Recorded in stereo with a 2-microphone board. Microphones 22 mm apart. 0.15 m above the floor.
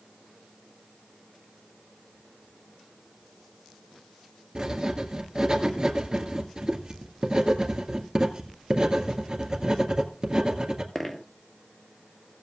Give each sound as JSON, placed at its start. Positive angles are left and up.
{"t": 4.5, "sound": "writing", "side_deg": -30, "distance_m": 1.7}
{"t": 10.9, "sound": "a dropped coin", "side_deg": 10, "distance_m": 0.8}